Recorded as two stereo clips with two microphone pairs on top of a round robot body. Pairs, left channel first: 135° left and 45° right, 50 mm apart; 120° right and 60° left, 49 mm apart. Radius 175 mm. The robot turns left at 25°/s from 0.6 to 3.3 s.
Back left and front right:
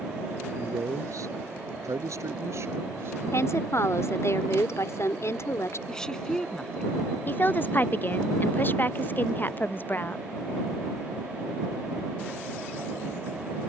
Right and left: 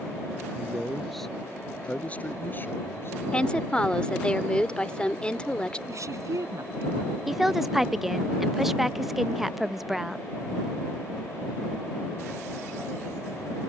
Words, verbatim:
Yes, artistry shows. Hence it follows that they are moved by some intellectual. If she feared nothing. He filled his pipe again and pushed back his skin cap from his brow.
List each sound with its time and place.
0.5 s a man speaking: 25° right; by 3.1 s 85° right
3.3 s a woman speaking: 165° left
5.9 s a woman speaking: 60° left
7.3 s a woman speaking: 140° left